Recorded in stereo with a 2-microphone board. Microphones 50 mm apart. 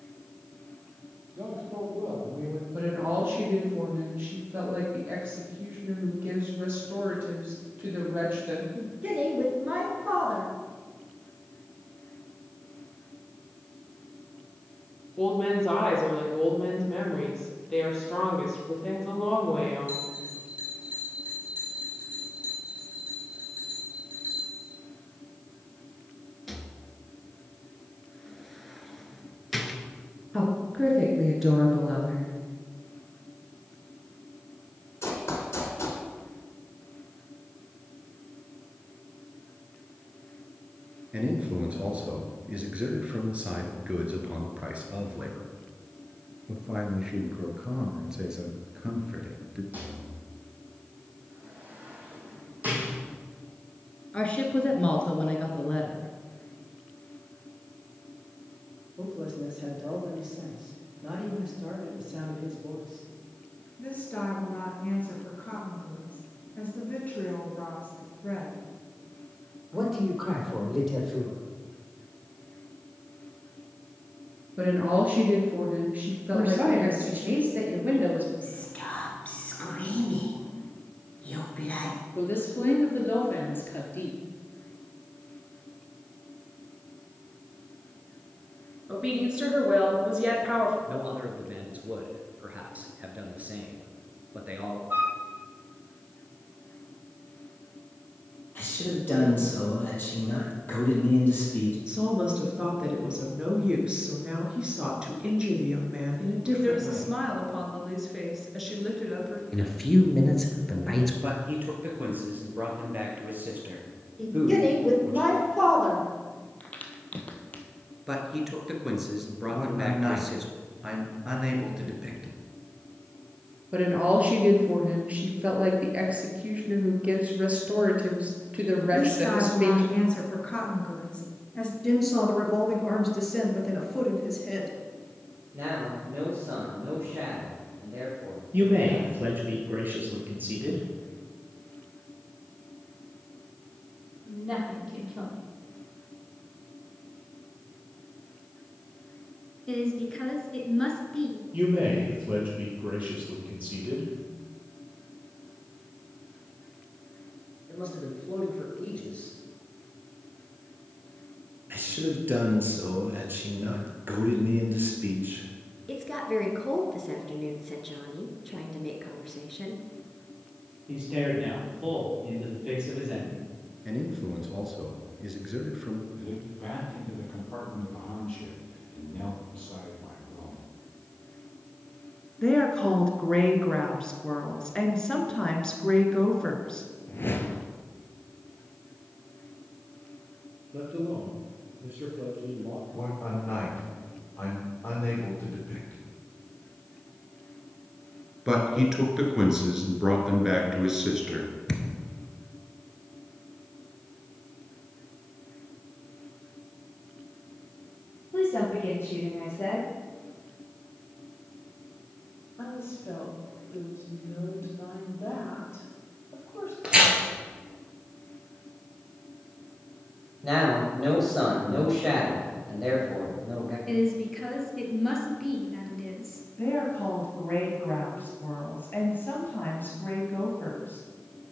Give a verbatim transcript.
But in all she did for him, she felt like the executioner who gives restoratives to the wretched. Beginning with my father. Old men's eyes are like old men's memories. They are strongest with things a long way on. How perfectly adorable of her. An influence also is exerted from the side of goods upon the price of labor. But finally she'd grow calmer and say something comforting. Our ship was at Malta when I got the letter. Hopelessness had dulled any sense, not even a start at the sound of his voice. This sty will not answer for cottonwoods, as the vitriol rots the thread. What do you cry for, little fool? But in all she did for him, she felt like Cyrus, the chase at your window was... Stop screaming. Your blood... For this flame of the Dauphin has cut deep. Obedience to her will was yet powerful. No other of the bandits would, perhaps, have done the same. But they all... I should have done so had she not goaded me into speech. Saul must have thought that it was of no use, so now he sought to injure the young man in a different way. There was a smile upon Lily's face as she lifted up her... In a few minutes, the night... But he took the quinces and brought them back to his sister. Beginning with my father. But he took the quinces and brought them back to his sister. I'm unable to depict it. But in all she did for him, she felt like the executioner who gives restoratives to the wretch that was fated. This will not answer for cotton goods, as Din saw the revolving arms descend within a foot of his head. Now, no sun, no shadow, and therefore... You may pledge me graciously conceded. Nothing can kill me. It is because it must be. You may pledge me graciously conceded. It must have been floating for ages. I should have done so had she not goaded me into speech. It's got very cold this afternoon, said Johnny, trying to make conversation. He stared now, full into the face of his enemy. An influence also is exerted from... I looked back into the compartment of the Han ship and knelt beside my throne. They are called gray ground squirrels and sometimes gray gophers. Left alone, Mister Fletchley walked. What a night I'm unable to depict. But he took the quinces and brought them back to his sister. Please don't begin shooting, I said. I always felt there was no denying that. Of course not. Now, no sun, no shadow, and therefore no... It is because it must be that it is. They are called gray ground squirrels, and sometimes gray gophers.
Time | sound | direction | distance
1.4 | a man speaking | 65° right (ahead or behind) | 3.5 m
2.7 | a woman speaking | 45° right (ahead or behind) | 3.5 m
8.8 | a woman speaking | 30° right (ahead or behind) | 1.6 m
15.2 | a woman speaking | 10° left (ahead or behind) | 2.5 m
19.9 | a bell | 50° right (ahead or behind) | 2 m
26.5 | a rattle | centre (ahead or behind) | 0.6 m
30.3 | a woman speaking | 5° right (ahead or behind) | 1.6 m
35.0 | running footsteps | 70° left (ahead or behind) | 4 m
41.1 | a man speaking | 30° right (ahead or behind) | 1.4 m
46.5 | a man speaking | 15° right (ahead or behind) | 1.4 m
49.7 | a rattle | 40° right (ahead or behind) | 2.0 m
54.1 | a woman speaking | 25° left (ahead or behind) | 1.2 m
59.0 | a man speaking | 20° right (ahead or behind) | 3 m
63.8 | a woman speaking | 35° left (ahead or behind) | 1.8 m
69.7 | a man speaking | 10° right (ahead or behind) | 2.5 m
74.6 | a woman speaking | 35° right (ahead or behind) | 1.4 m
76.3 | a woman speaking | 40° right (ahead or behind) | 2 m
78.4 | whispering | 30° left (ahead or behind) | 1.7 m
82.2 | a woman speaking | 45° left (ahead or behind) | 1.9 m
88.9 | a woman speaking | 20° right (ahead or behind) | 1.6 m
90.9 | a man speaking | 35° right (ahead or behind) | 1.4 m
94.9 | a flute | 50° right (ahead or behind) | 1.2 m
98.5 | a man speaking | 40° left (ahead or behind) | 3 m
101.9 | a woman speaking | 20° right (ahead or behind) | 1.8 m
106.6 | a woman speaking | 5° right (ahead or behind) | 1.5 m
109.5 | a man speaking | 5° left (ahead or behind) | 1.4 m
111.2 | a man speaking | 40° right (ahead or behind) | 1.8 m
114.2 | a woman speaking | 5° left (ahead or behind) | 2.5 m
116.6 | a crack | 30° left (ahead or behind) | 1.0 m
118.1 | a man speaking | 5° right (ahead or behind) | 1.3 m
119.5 | a man speaking | 15° right (ahead or behind) | 1.5 m
123.7 | a woman speaking | 30° right (ahead or behind) | 1.7 m
128.9 | a woman speaking | 25° left (ahead or behind) | 1.5 m
131.8 | a woman speaking | centre (ahead or behind) | 1.8 m
135.5 | a man speaking | 55° right (ahead or behind) | 2.5 m
138.5 | a man speaking | 40° right (ahead or behind) | 2.5 m
144.2 | a woman speaking | 25° right (ahead or behind) | 3.5 m
149.7 | a woman speaking | 15° left (ahead or behind) | 1.2 m
151.5 | a man speaking | 35° right (ahead or behind) | 3 m
157.7 | a man speaking | 25° left (ahead or behind) | 1.8 m
161.7 | a man speaking | 50° right (ahead or behind) | 1.6 m
165.9 | a woman speaking | 5° left (ahead or behind) | 1.2 m
170.9 | a man speaking | 20° right (ahead or behind) | 2.5 m
173.8 | a man speaking | 5° right (ahead or behind) | 1.1 m
176.2 | a man speaking | 25° left (ahead or behind) | 3.5 m
182.4 | a woman speaking | 15° left (ahead or behind) | 1.1 m
187.1 | a whoosh | 50° left (ahead or behind) | 0.6 m
190.7 | a man speaking | 45° right (ahead or behind) | 1.5 m
192.9 | a man speaking | 40° left (ahead or behind) | 3.5 m
198.5 | a man speaking | 10° right (ahead or behind) | 1.5 m
201.7 | a thud | 10° left (ahead or behind) | 0.8 m
208.3 | a woman speaking | 45° left (ahead or behind) | 2 m
212.6 | a woman speaking | 60° left (ahead or behind) | 3 m
216.8 | tearing paper | 20° right (ahead or behind) | 2.0 m
220.4 | a man speaking | 10° right (ahead or behind) | 3 m
223.9 | a woman speaking | 5° left (ahead or behind) | 1.9 m
226.6 | a woman speaking | 45° left (ahead or behind) | 2.5 m